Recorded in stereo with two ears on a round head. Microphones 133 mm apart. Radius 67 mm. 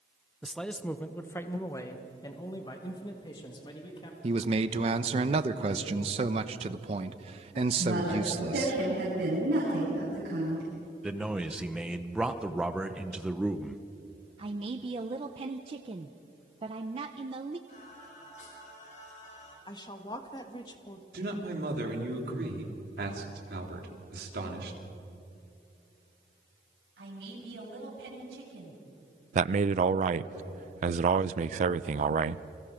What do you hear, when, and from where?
0.4 s a man speaking: centre (ahead or behind), 0.8 m; by 4.1 s 30° left (ahead or behind), 2.5 m
4.2 s a man speaking: 40° right (ahead or behind), 1.0 m
7.8 s a woman speaking: 80° right, 9.5 m
11.0 s a man speaking: 5° right (ahead or behind), 1.0 m
14.4 s a man speaking: 35° right (ahead or behind), 0.8 m
17.7 s singing: 50° left (ahead or behind), 6 m
19.7 s a woman speaking: 30° left (ahead or behind), 1.9 m
21.1 s a man speaking: 70° right (ahead or behind), 3 m
27.0 s a man speaking: 80° right, 7 m
29.4 s a man speaking: 50° right (ahead or behind), 0.5 m